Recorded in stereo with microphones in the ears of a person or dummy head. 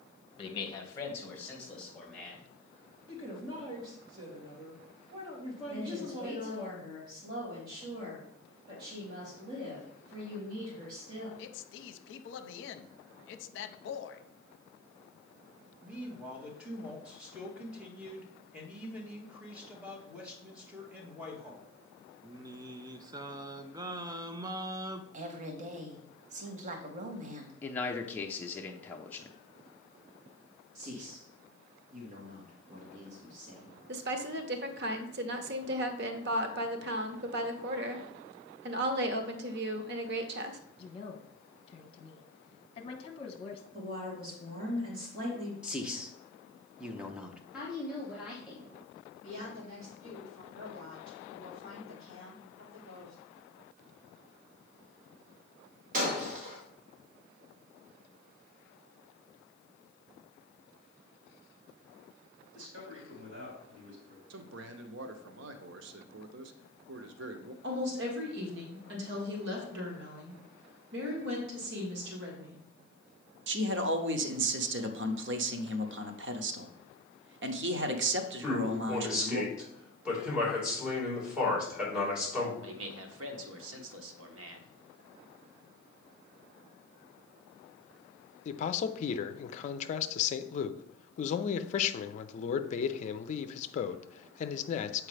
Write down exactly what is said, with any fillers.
But he may have friends who are senseless or mad. Speaking of knives, said another, why don't we find Vengeance waits for her, slow and sure, but she must live, for you need her still. It's these people of the inn. It's that boy. Meanwhile, the tumults still continued and even increased about Westminster and Whitehall. Every day seems like a romance. In neither case is it intelligent. Cease. You know not what it is you say. The spices of different kinds did not seem to have been bought by the pound, but by the quarter, and all lay open to view in a great chest. You know, turning to me, and my temper is worse. The water was warm and slightly... Cease. You know not. How do you know what I think? Beyond the next view from her lodge, you will find the camp of the ghost. Discovery from without. He was some branded water from my horse, said Porthos. Port is very warm. Almost every evening, until he left Durnmelling, Mary went to see Mister Redmayne. She had always insisted upon placing him upon a pedestal, and he had accepted her homage. One escaped, but him I had slain in the forest had not I stumbled. He may have friends who are senseless or mad. The Apostle Peter, in contrast to Saint Luke, was only a fisherman when the Lord bade him leave his boat and his nets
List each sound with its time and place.
0.4 s a man speaking: 35° left (ahead or behind), 1.4 m; by 2.5 s centre (ahead or behind), 3 m
3.1 s a woman speaking: 25° right (ahead or behind), 2.5 m
5.7 s a woman speaking: 25° right (ahead or behind), 3 m
11.4 s a man speaking: 65° left (ahead or behind), 0.7 m
15.8 s a man speaking: 10° right (ahead or behind), 1.7 m
22.2 s singing: 20° right (ahead or behind), 0.5 m
25.1 s a woman speaking: 45° right (ahead or behind), 0.8 m
27.6 s a man speaking: 10° left (ahead or behind), 0.7 m
30.8 s a man speaking: 50° right (ahead or behind), 1.5 m
33.9 s a woman speaking: 55° right (ahead or behind), 0.7 m
40.8 s a woman speaking: 35° left (ahead or behind), 1.3 m
43.7 s a woman speaking: 35° right (ahead or behind), 3.5 m
45.6 s a man speaking: 5° right (ahead or behind), 0.8 m
47.5 s a woman speaking: 5° right (ahead or behind), 1.1 m
49.2 s a woman speaking: 25° right (ahead or behind), 4 m
55.9 s breaking glass: 50° right (ahead or behind), 2 m
62.5 s a man speaking: 75° right (ahead or behind), 3.5 m
64.3 s a man speaking: 75° right (ahead or behind), 0.7 m
67.6 s a woman speaking: 70° right (ahead or behind), 1.7 m
73.5 s a man speaking: 65° right (ahead or behind), 0.8 m
78.4 s a man speaking: 5° right (ahead or behind), 4 m
82.6 s a man speaking: 75° right (ahead or behind), 1.1 m
88.5 s a man speaking: 45° left (ahead or behind), 0.6 m